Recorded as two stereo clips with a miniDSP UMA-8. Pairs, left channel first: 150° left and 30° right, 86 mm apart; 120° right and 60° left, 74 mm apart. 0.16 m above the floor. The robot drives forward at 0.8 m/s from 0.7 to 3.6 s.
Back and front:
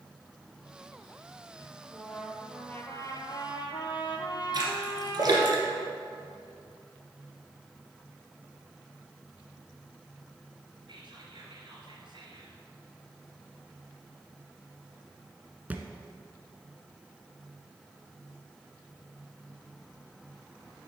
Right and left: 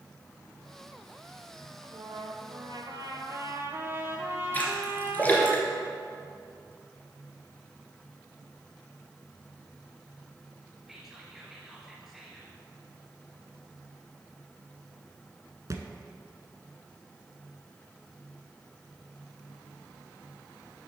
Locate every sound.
1.8 s a trumpet: 45° left, 1.3 m; by 5.5 s 120° left, 1.1 m
4.5 s a splash: 55° right, 1.8 m
10.9 s whispering: 25° right, 2 m
15.7 s a thud: 35° left, 0.7 m